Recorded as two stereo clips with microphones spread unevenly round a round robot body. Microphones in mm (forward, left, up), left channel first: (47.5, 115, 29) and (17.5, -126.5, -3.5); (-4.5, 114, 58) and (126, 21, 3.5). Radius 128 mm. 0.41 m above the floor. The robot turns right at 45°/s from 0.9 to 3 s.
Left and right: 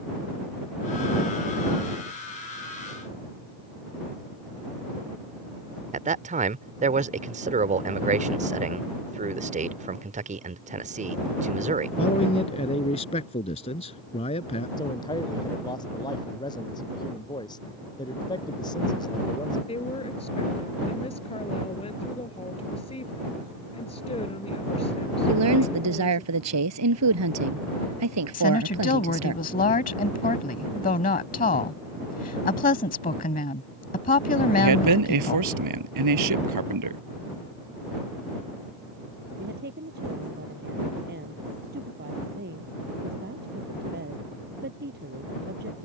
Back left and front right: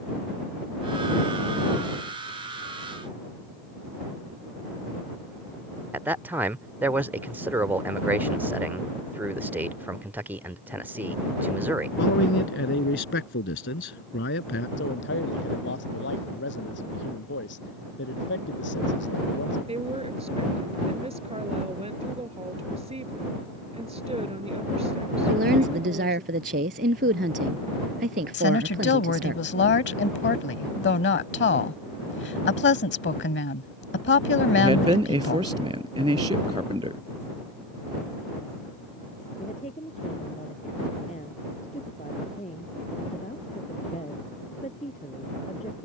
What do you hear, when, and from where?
5.9 s a man speaking: 80° right
12.0 s a man speaking: 150° left
14.8 s a man speaking: 160° left
19.7 s a woman speaking: 15° left
25.3 s a woman speaking: 80° right
28.3 s a woman speaking: 145° left
34.6 s a man speaking: 105° right
39.4 s a woman speaking: 150° right